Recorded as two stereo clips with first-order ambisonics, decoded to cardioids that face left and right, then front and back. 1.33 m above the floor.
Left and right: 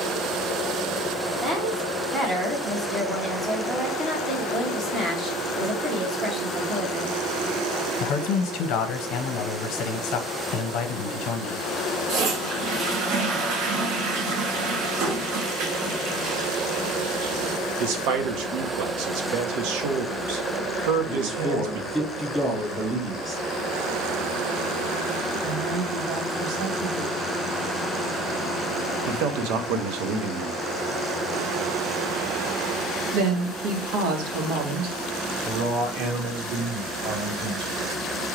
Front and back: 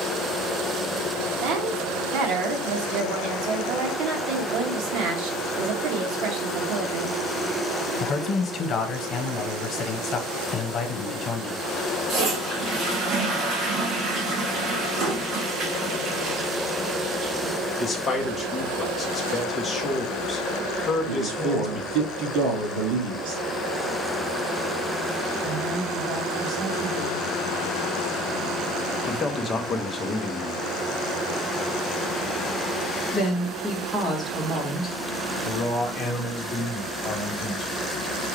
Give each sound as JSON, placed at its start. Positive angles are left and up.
{"t": 1.4, "sound": "a woman speaking", "azimuth_deg": -155, "distance_m": 1.3}
{"t": 8.0, "sound": "a man speaking", "azimuth_deg": 55, "distance_m": 1.0}
{"t": 12.1, "sound": "a toilet flushing", "azimuth_deg": -125, "distance_m": 1.3}
{"t": 17.8, "sound": "a man speaking", "azimuth_deg": -80, "distance_m": 1.1}
{"t": 21.1, "sound": "a man speaking", "azimuth_deg": -175, "distance_m": 2.5}
{"t": 25.4, "sound": "a woman speaking", "azimuth_deg": -95, "distance_m": 1.6}
{"t": 29.1, "sound": "a man speaking", "azimuth_deg": -70, "distance_m": 0.8}
{"t": 33.1, "sound": "a woman speaking", "azimuth_deg": -95, "distance_m": 1.5}
{"t": 35.4, "sound": "a man speaking", "azimuth_deg": -70, "distance_m": 2.0}